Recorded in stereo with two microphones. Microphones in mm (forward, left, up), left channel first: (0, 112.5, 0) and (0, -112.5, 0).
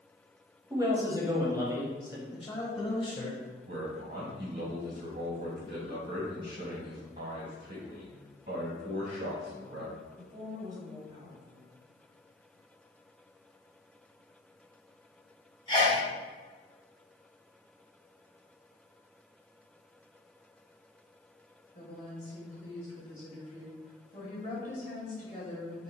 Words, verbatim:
Who else is it going, Lovey? Said the child below his shirt. Whereupon he leveled his revolver at the dead leopard and shutting his eyes tightly, fired four shots in the rabbit. The former was the more powerful. The lion seemed pleased with his interview, for he rubbed his hands together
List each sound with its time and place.
0.7 s a man speaking: 15° right (ahead or behind), 1.1 m
2.3 s a man speaking: 25° left (ahead or behind), 1.1 m
3.7 s a man speaking: 45° right (ahead or behind), 1.6 m
10.2 s a woman speaking: 30° right (ahead or behind), 1.6 m
15.7 s a sneeze: 20° left (ahead or behind), 1.6 m
21.8 s a woman speaking: 35° left (ahead or behind), 1.7 m